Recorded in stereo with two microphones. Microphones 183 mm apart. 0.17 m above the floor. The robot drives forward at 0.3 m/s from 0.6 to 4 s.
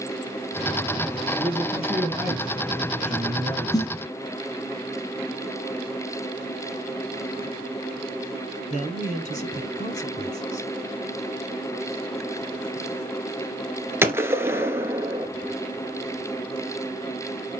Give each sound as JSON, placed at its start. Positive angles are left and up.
{"t": 1.4, "sound": "a man speaking", "side_deg": -5, "distance_m": 3.0}
{"t": 3.7, "sound": "a snare drum", "side_deg": 20, "distance_m": 0.9}
{"t": 8.7, "sound": "a man speaking", "side_deg": 40, "distance_m": 1.5}
{"t": 14.0, "sound": "a gunshot", "side_deg": -15, "distance_m": 1.0}